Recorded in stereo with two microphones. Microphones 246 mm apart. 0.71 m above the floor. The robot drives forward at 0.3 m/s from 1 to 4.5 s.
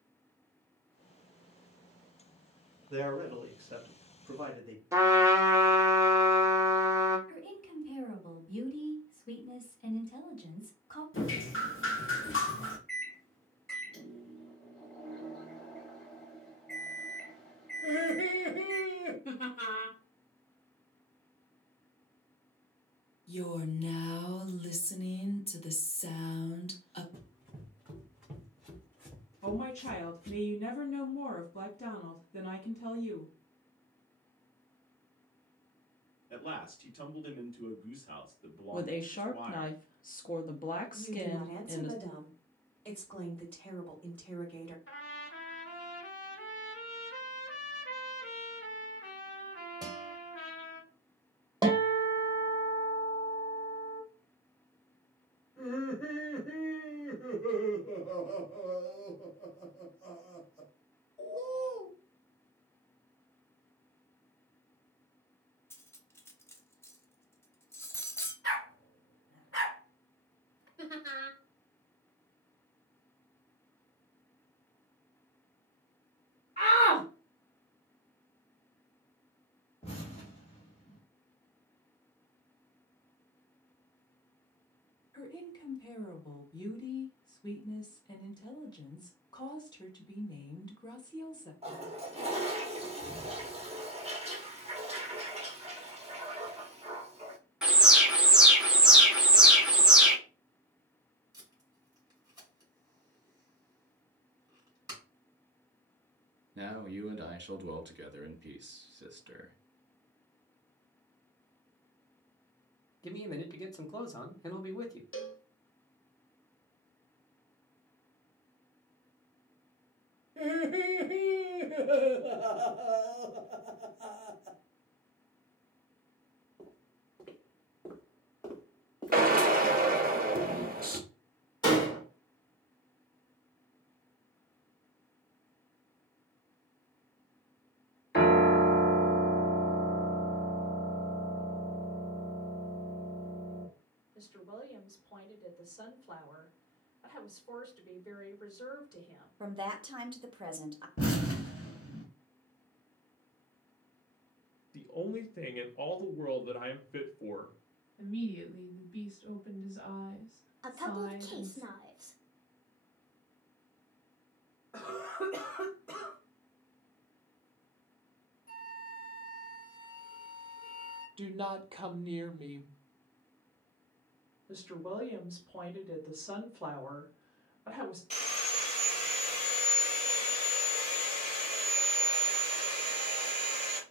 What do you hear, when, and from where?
2.9 s a man speaking: 25° right (ahead or behind), 1.1 m
4.9 s a trumpet: 10° right (ahead or behind), 0.5 m
7.3 s a woman speaking: 35° left (ahead or behind), 1.7 m
11.1 s dripping: 55° left (ahead or behind), 0.8 m
12.9 s a microwave: centre (ahead or behind), 0.9 m
17.8 s laughter: 55° left (ahead or behind), 1.4 m
19.2 s laughter: 30° left (ahead or behind), 0.8 m
23.3 s a woman speaking: 25° left (ahead or behind), 0.9 m
27.1 s running footsteps: 15° right (ahead or behind), 2.5 m; by 30.4 s 30° left (ahead or behind), 1.9 m
29.4 s a woman speaking: 30° left (ahead or behind), 1.3 m
36.3 s a man speaking: 35° left (ahead or behind), 1.4 m
38.7 s a woman speaking: 35° left (ahead or behind), 0.6 m
40.9 s a woman speaking: 5° left (ahead or behind), 2.5 m
44.9 s a trumpet: 55° left (ahead or behind), 1.3 m
49.8 s a guitar: 15° right (ahead or behind), 0.7 m
51.6 s a guitar: 20° right (ahead or behind), 0.9 m
55.6 s laughter: 5° left (ahead or behind), 2.5 m
61.2 s a bird: centre (ahead or behind), 2 m
65.7 s cutlery clinking: 10° left (ahead or behind), 0.6 m
68.4 s a dog barking: 70° left (ahead or behind), 1.5 m
70.8 s laughter: 15° right (ahead or behind), 1.9 m
76.6 s a shout: 20° right (ahead or behind), 2.5 m
79.8 s an explosion: 25° left (ahead or behind), 1.5 m
85.1 s a woman speaking: 15° left (ahead or behind), 1.0 m
91.6 s a toilet flushing: 25° right (ahead or behind), 0.7 m
97.6 s an alarm: 5° right (ahead or behind), 0.9 m
101.3 s tape being pulled: 15° right (ahead or behind), 2.5 m
106.5 s a man speaking: 50° right (ahead or behind), 0.8 m
113.0 s a man speaking: 15° left (ahead or behind), 0.9 m
115.1 s a cowbell: 55° left (ahead or behind), 0.6 m
120.4 s laughter: 25° right (ahead or behind), 0.7 m
126.6 s footsteps: 5° left (ahead or behind), 2.5 m; by 129.8 s 25° left (ahead or behind), 1.0 m
129.1 s a drill: 35° right (ahead or behind), 0.6 m
131.6 s a door slam: 15° left (ahead or behind), 1.8 m
138.1 s a piano: 45° left (ahead or behind), 1.4 m
144.2 s a woman speaking: 15° left (ahead or behind), 1.9 m
149.4 s a woman speaking: 20° right (ahead or behind), 0.8 m
151.0 s an explosion: 60° left (ahead or behind), 1.4 m
154.7 s a man speaking: 40° left (ahead or behind), 0.6 m
158.0 s a woman speaking: 50° left (ahead or behind), 1.6 m
160.6 s a woman speaking: 15° right (ahead or behind), 0.7 m
164.7 s a cough: 5° left (ahead or behind), 1.5 m
168.5 s a flute: 35° left (ahead or behind), 0.6 m
171.2 s a woman speaking: 20° right (ahead or behind), 0.6 m
174.5 s a woman speaking: 10° right (ahead or behind), 1.4 m
178.1 s sawing: 25° left (ahead or behind), 1.8 m